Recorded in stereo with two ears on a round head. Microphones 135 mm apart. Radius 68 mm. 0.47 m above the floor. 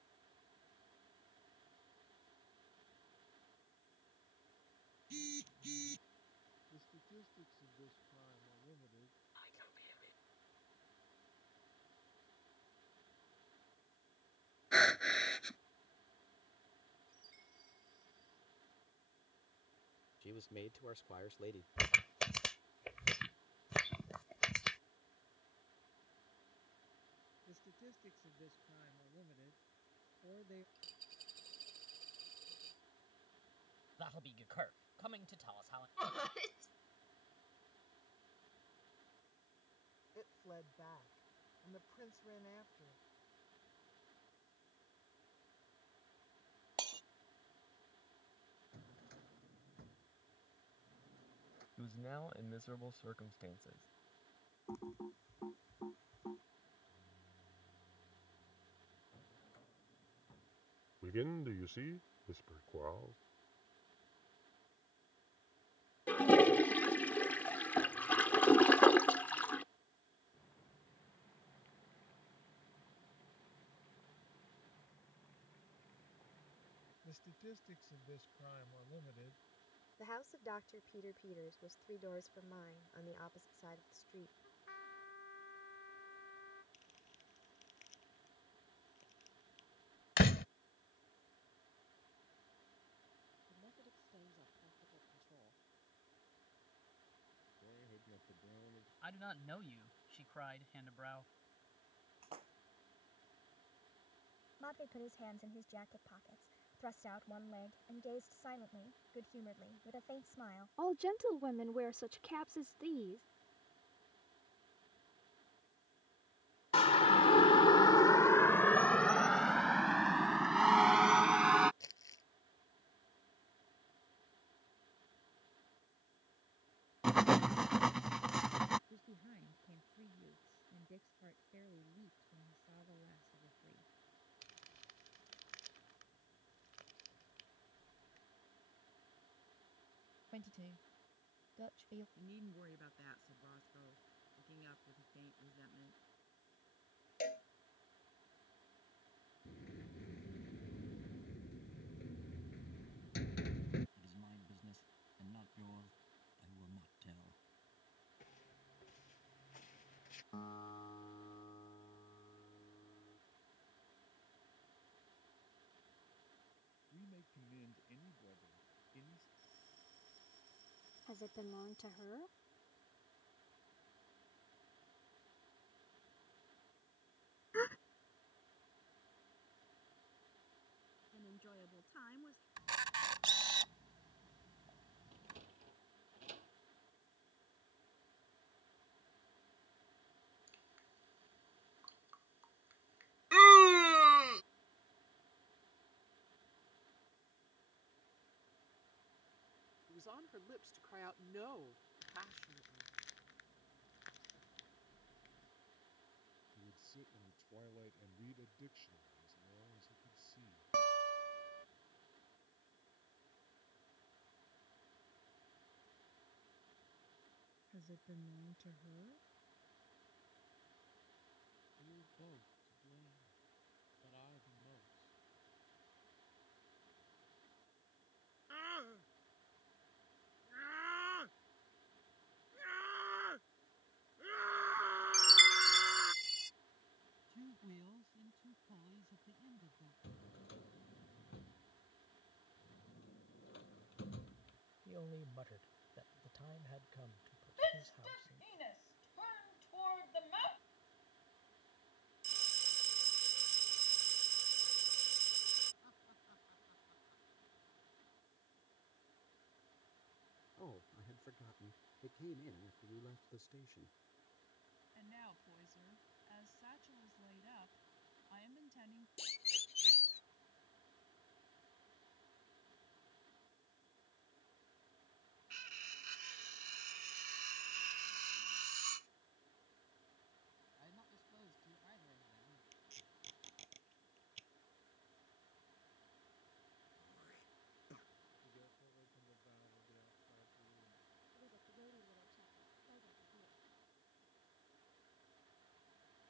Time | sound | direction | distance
5.1 | a phone buzzing | 65° right (ahead or behind) | ?
6.7 | a man speaking | 35° left (ahead or behind) | ?
9.3 | whispering | 20° left (ahead or behind) | ?
14.7 | breathing | 5° left (ahead or behind) | ?
17.1 | a chime | 65° right (ahead or behind) | ?
20.2 | a man speaking | 40° left (ahead or behind) | ?
21.8 | a pop | 5° left (ahead or behind) | ?
27.5 | a man speaking | 50° right (ahead or behind) | ?
30.8 | a dropped coin | 60° right (ahead or behind) | ?
34.0 | a man speaking | 35° right (ahead or behind) | ?
36.0 | laughter | 5° left (ahead or behind) | ?
40.1 | a woman speaking | 20° left (ahead or behind) | ?
46.8 | breaking glass | 30° right (ahead or behind) | ?
48.7 | a drawer | 70° right (ahead or behind) | ?
51.8 | a man speaking | 10° left (ahead or behind) | ?
54.7 | typing on a keyboard | 20° left (ahead or behind) | ?
56.6 | a microwave | 80° left | ?
59.1 | a drawer | 25° left (ahead or behind) | ?
61.0 | a man speaking | 20° right (ahead or behind) | ?
66.1 | a toilet flushing | 10° left (ahead or behind) | ?
70.3 | boiling | 15° left (ahead or behind) | ?
77.0 | a man speaking | 60° left (ahead or behind) | ?
80.0 | a woman speaking | 25° left (ahead or behind) | ?
84.4 | a trumpet | 80° left | ?
86.7 | crumpling | 55° left (ahead or behind) | ?
90.2 | a door slam | 65° left (ahead or behind) | ?
93.5 | a man speaking | 40° right (ahead or behind) | ?
97.6 | a man speaking | 75° left (ahead or behind) | ?
99.0 | a man speaking | 5° left (ahead or behind) | ?
102.2 | a splash | 40° right (ahead or behind) | ?
104.6 | a woman speaking | 20° left (ahead or behind) | ?
110.8 | a woman speaking | 10° right (ahead or behind) | ?
116.7 | a siren | 45° left (ahead or behind) | ?
121.8 | crumpling | 20° left (ahead or behind) | ?
127.0 | writing | 5° right (ahead or behind) | ?
128.9 | a woman speaking | 55° right (ahead or behind) | ?
134.4 | crumpling | 60° right (ahead or behind) | ?
140.3 | a woman speaking | 55° right (ahead or behind) | ?
142.2 | a woman speaking | 80° right | ?
147.2 | a cowbell | 60° left (ahead or behind) | ?
149.4 | a sliding door | 75° left (ahead or behind) | ?
154.0 | a man speaking | 45° right (ahead or behind) | ?
158.2 | footsteps | 55° left (ahead or behind) | ?
160.3 | a guitar | 30° left (ahead or behind) | ?
166.9 | a man speaking | 60° left (ahead or behind) | ?
169.4 | a bell | 80° right | ?
171.1 | a woman speaking | 30° left (ahead or behind) | ?
177.5 | a gasp | 15° left (ahead or behind) | ?
181.1 | a woman speaking | 10° left (ahead or behind) | ?
182.6 | a camera shutter | 30° right (ahead or behind) | ?
185.1 | a sliding door | 50° right (ahead or behind) | ?
190.5 | dripping | 15° right (ahead or behind) | ?
193.3 | a scream | 10° right (ahead or behind) | ?
199.9 | a woman speaking | 20° right (ahead or behind) | ?
202.0 | crumpling | 90° left | ?
206.6 | a man speaking | 35° right (ahead or behind) | ?
210.7 | a guitar | 70° right (ahead or behind) | ?
217.7 | a woman speaking | 50° right (ahead or behind) | ?
221.8 | a woman speaking | 50° left (ahead or behind) | ?
228.5 | a scream | 15° right (ahead or behind) | ?
235.1 | a chime | centre (ahead or behind) | ?
237.3 | a man speaking | 40° right (ahead or behind) | ?
240.0 | a drawer | 85° left | ?
244.8 | a man speaking | 30° right (ahead or behind) | ?
247.6 | a shout | 50° left (ahead or behind) | ?
252.2 | a bell | 45° right (ahead or behind) | ?
255.8 | laughter | 75° left (ahead or behind) | ?
260.6 | a man speaking | 25° left (ahead or behind) | ?
264.9 | a woman speaking | 50° right (ahead or behind) | ?
269.2 | a siren | 40° left (ahead or behind) | ?
275.5 | cutlery clinking | 60° right (ahead or behind) | ?
280.8 | a man speaking | 25° right (ahead or behind) | ?
282.7 | tape being pulled | 45° right (ahead or behind) | ?
287.0 | throat clearing | 85° left | ?
288.4 | a man speaking | 85° left | ?
291.4 | a woman speaking | 70° right (ahead or behind) | ?